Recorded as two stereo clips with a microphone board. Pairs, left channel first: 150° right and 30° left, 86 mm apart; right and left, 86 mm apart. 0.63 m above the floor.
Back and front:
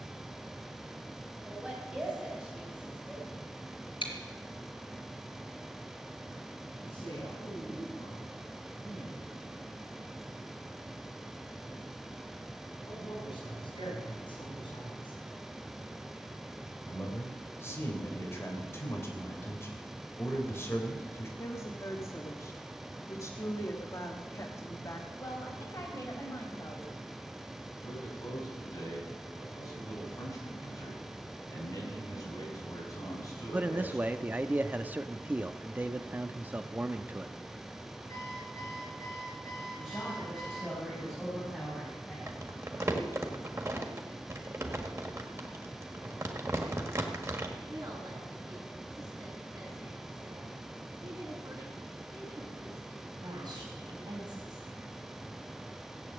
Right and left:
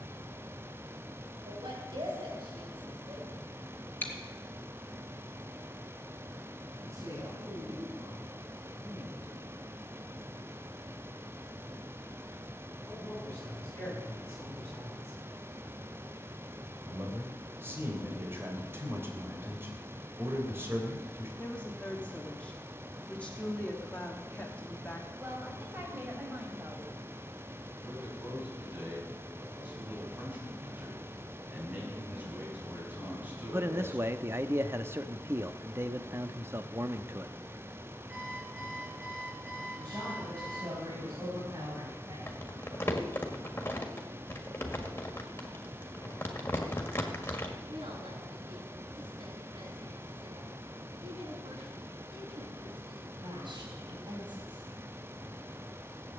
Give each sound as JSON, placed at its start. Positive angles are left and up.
{"t": 1.4, "sound": "a woman speaking", "azimuth_deg": 110, "distance_m": 4.5}
{"t": 4.0, "sound": "chewing", "azimuth_deg": -160, "distance_m": 2.5}
{"t": 6.8, "sound": "a man speaking", "azimuth_deg": 140, "distance_m": 8.0}
{"t": 12.9, "sound": "a man speaking", "azimuth_deg": -165, "distance_m": 7.0}
{"t": 16.9, "sound": "a man speaking", "azimuth_deg": 150, "distance_m": 3.0}
{"t": 21.4, "sound": "a woman speaking", "azimuth_deg": -160, "distance_m": 1.4}
{"t": 25.2, "sound": "a woman speaking", "azimuth_deg": 155, "distance_m": 4.0}
{"t": 27.8, "sound": "a man speaking", "azimuth_deg": 160, "distance_m": 5.5}
{"t": 33.5, "sound": "a man speaking", "azimuth_deg": 80, "distance_m": 0.7}
{"t": 38.1, "sound": "an alarm clock", "azimuth_deg": 160, "distance_m": 5.5}
{"t": 39.8, "sound": "a man speaking", "azimuth_deg": 135, "distance_m": 5.0}
{"t": 42.3, "sound": "crumpling", "azimuth_deg": -25, "distance_m": 1.7}
{"t": 47.7, "sound": "a woman speaking", "azimuth_deg": 85, "distance_m": 6.0}
{"t": 53.2, "sound": "a woman speaking", "azimuth_deg": 60, "distance_m": 4.0}